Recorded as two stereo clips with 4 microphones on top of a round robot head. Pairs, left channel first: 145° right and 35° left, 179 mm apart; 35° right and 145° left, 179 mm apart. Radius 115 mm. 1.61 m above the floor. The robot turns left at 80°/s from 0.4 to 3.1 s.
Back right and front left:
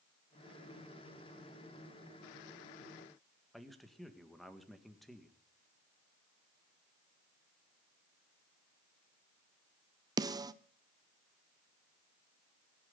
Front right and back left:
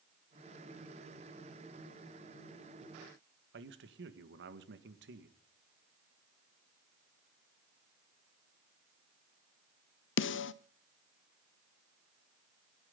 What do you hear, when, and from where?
3.5 s a man speaking: 125° left, 1.9 m
10.2 s a snare drum: 40° right, 0.8 m